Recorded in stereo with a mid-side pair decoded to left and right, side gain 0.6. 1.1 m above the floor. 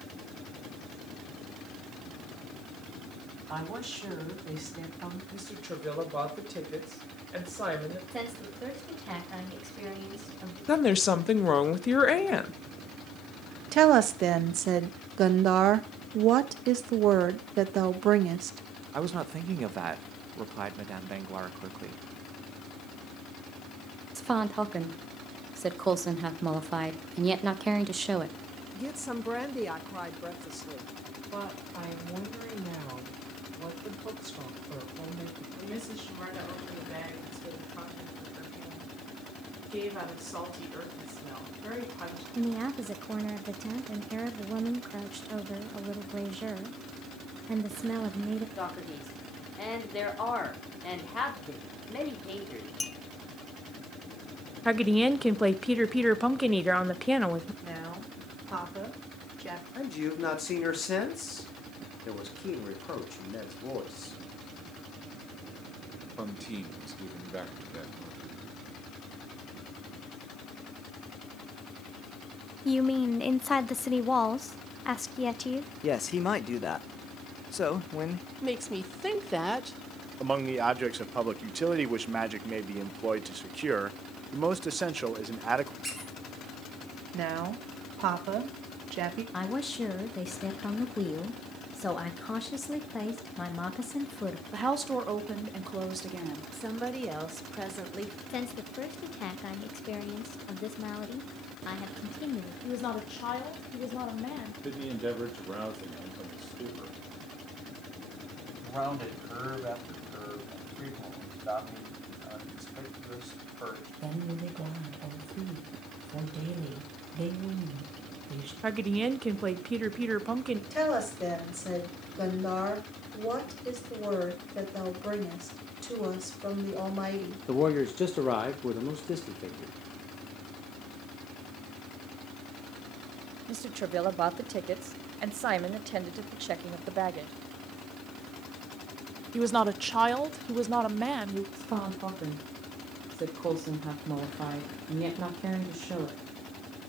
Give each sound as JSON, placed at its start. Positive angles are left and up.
{"t": 3.5, "sound": "a woman speaking", "azimuth_deg": -25, "distance_m": 6.5}
{"t": 5.3, "sound": "a woman speaking", "azimuth_deg": -5, "distance_m": 5.0}
{"t": 8.1, "sound": "a woman speaking", "azimuth_deg": -15, "distance_m": 6.0}
{"t": 10.7, "sound": "a woman speaking", "azimuth_deg": 35, "distance_m": 1.1}
{"t": 13.7, "sound": "a woman speaking", "azimuth_deg": -60, "distance_m": 0.9}
{"t": 18.9, "sound": "a man speaking", "azimuth_deg": -45, "distance_m": 0.9}
{"t": 24.1, "sound": "a woman speaking", "azimuth_deg": -25, "distance_m": 1.2}
{"t": 28.7, "sound": "a woman speaking", "azimuth_deg": 0, "distance_m": 1.0}
{"t": 31.3, "sound": "a woman speaking", "azimuth_deg": -25, "distance_m": 5.5}
{"t": 35.5, "sound": "a woman speaking", "azimuth_deg": 5, "distance_m": 5.5}
{"t": 42.4, "sound": "a woman speaking", "azimuth_deg": -25, "distance_m": 0.8}
{"t": 48.6, "sound": "a man speaking", "azimuth_deg": 20, "distance_m": 3.0}
{"t": 52.8, "sound": "a clink", "azimuth_deg": 10, "distance_m": 0.7}
{"t": 54.6, "sound": "a woman speaking", "azimuth_deg": -5, "distance_m": 0.8}
{"t": 57.6, "sound": "a woman speaking", "azimuth_deg": -15, "distance_m": 4.0}
{"t": 59.8, "sound": "a man speaking", "azimuth_deg": 35, "distance_m": 2.5}
{"t": 66.2, "sound": "a man speaking", "azimuth_deg": -10, "distance_m": 1.9}
{"t": 72.7, "sound": "a woman speaking", "azimuth_deg": 20, "distance_m": 0.6}
{"t": 75.8, "sound": "a man speaking", "azimuth_deg": 35, "distance_m": 0.6}
{"t": 78.4, "sound": "a woman speaking", "azimuth_deg": -5, "distance_m": 0.7}
{"t": 80.2, "sound": "a man speaking", "azimuth_deg": -30, "distance_m": 0.6}
{"t": 85.8, "sound": "a squeak", "azimuth_deg": 0, "distance_m": 4.0}
{"t": 87.1, "sound": "a woman speaking", "azimuth_deg": -65, "distance_m": 1.4}
{"t": 89.3, "sound": "a woman speaking", "azimuth_deg": 15, "distance_m": 1.5}
{"t": 94.5, "sound": "a woman speaking", "azimuth_deg": -30, "distance_m": 1.9}
{"t": 96.5, "sound": "a woman speaking", "azimuth_deg": -15, "distance_m": 1.6}
{"t": 98.3, "sound": "a woman speaking", "azimuth_deg": 50, "distance_m": 1.3}
{"t": 102.6, "sound": "a woman speaking", "azimuth_deg": 55, "distance_m": 1.7}
{"t": 104.6, "sound": "a man speaking", "azimuth_deg": -20, "distance_m": 1.7}
{"t": 108.6, "sound": "a man speaking", "azimuth_deg": -10, "distance_m": 7.5}
{"t": 114.0, "sound": "a woman speaking", "azimuth_deg": -45, "distance_m": 6.0}
{"t": 118.6, "sound": "a woman speaking", "azimuth_deg": -30, "distance_m": 1.1}
{"t": 120.7, "sound": "a woman speaking", "azimuth_deg": 5, "distance_m": 5.5}
{"t": 127.5, "sound": "a man speaking", "azimuth_deg": 30, "distance_m": 1.0}
{"t": 133.5, "sound": "a woman speaking", "azimuth_deg": -60, "distance_m": 0.6}
{"t": 139.3, "sound": "a woman speaking", "azimuth_deg": -25, "distance_m": 0.5}
{"t": 141.6, "sound": "a woman speaking", "azimuth_deg": -35, "distance_m": 1.7}